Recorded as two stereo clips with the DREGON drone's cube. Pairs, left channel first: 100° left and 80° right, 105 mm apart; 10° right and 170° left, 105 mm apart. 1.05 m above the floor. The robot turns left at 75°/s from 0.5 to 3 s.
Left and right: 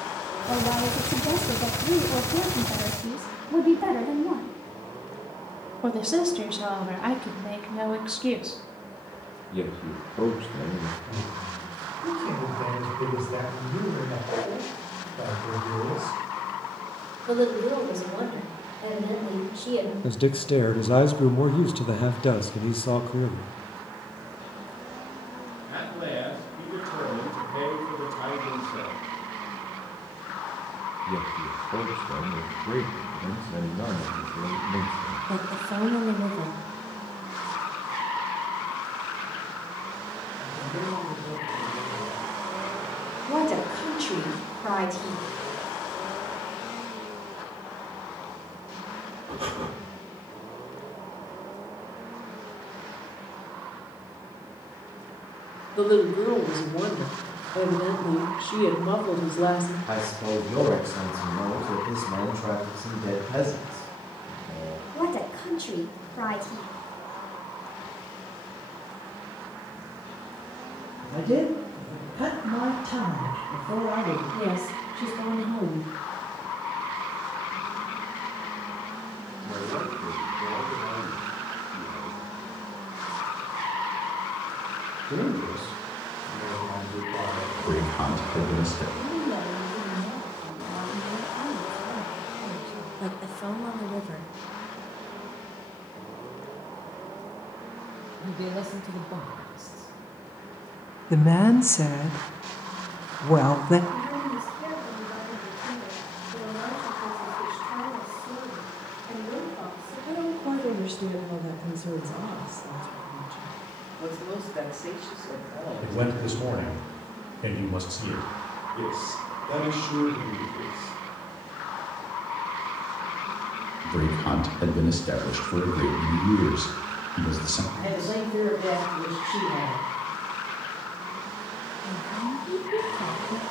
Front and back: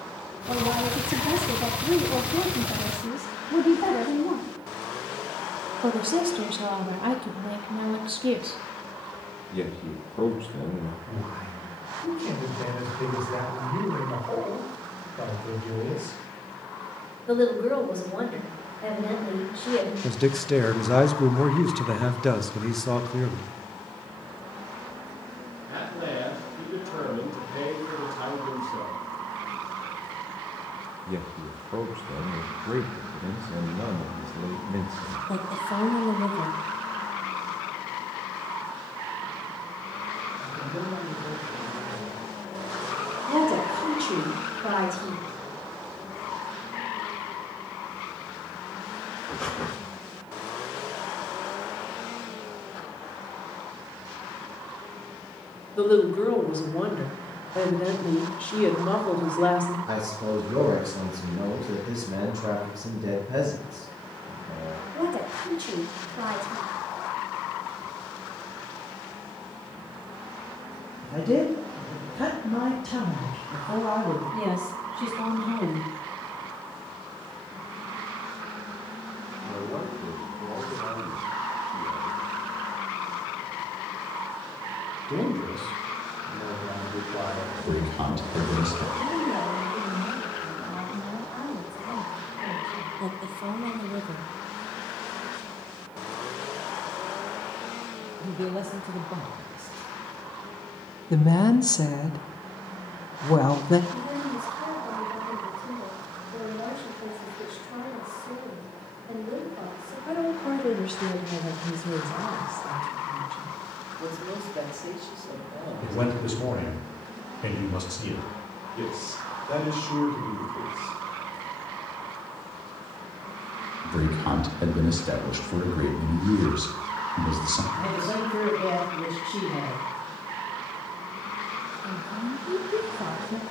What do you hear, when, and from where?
0.5 s a woman speaking: straight behind, 2.0 m; by 4.6 s 10° right, 2.0 m
5.8 s a woman speaking: 160° right, 1.2 m
9.5 s a man speaking: 35° left, 1.2 m
11.0 s a man speaking: 80° right, 5 m
17.3 s a woman speaking: 90° right, 3.5 m
20.0 s a man speaking: 75° left, 0.5 m
25.7 s a man speaking: 135° right, 3.5 m
31.1 s a man speaking: 150° left, 0.7 m
35.3 s a woman speaking: 35° right, 1.3 m
40.4 s a man speaking: 105° right, 5 m
43.3 s a woman speaking: 165° right, 3 m
49.3 s breathing: 95° right, 1.1 m
55.8 s a woman speaking: 65° left, 1.5 m
59.9 s a man speaking: 140° right, 4.5 m
64.9 s a woman speaking: 135° left, 1.9 m
71.0 s a woman speaking: 95° right, 2 m
74.3 s a woman speaking: 115° right, 2.5 m
79.4 s a man speaking: 110° right, 1.2 m
85.1 s a man speaking: 95° right, 3 m
87.6 s a man speaking: 160° left, 2.5 m
89.0 s a woman speaking: 70° right, 4 m
93.0 s a woman speaking: 170° right, 0.9 m
98.2 s a man speaking: 125° right, 0.8 m
101.1 s a woman speaking: 35° left, 0.6 m
103.9 s a woman speaking: 155° right, 5 m
110.1 s a woman speaking: 90° right, 1.6 m
114.0 s a man speaking: 160° right, 3 m
115.8 s a man speaking: 60° right, 3 m
118.8 s a man speaking: 75° right, 4 m
123.8 s a man speaking: 135° left, 1.5 m
127.7 s a man speaking: 85° right, 2 m
131.8 s a woman speaking: 125° left, 1.1 m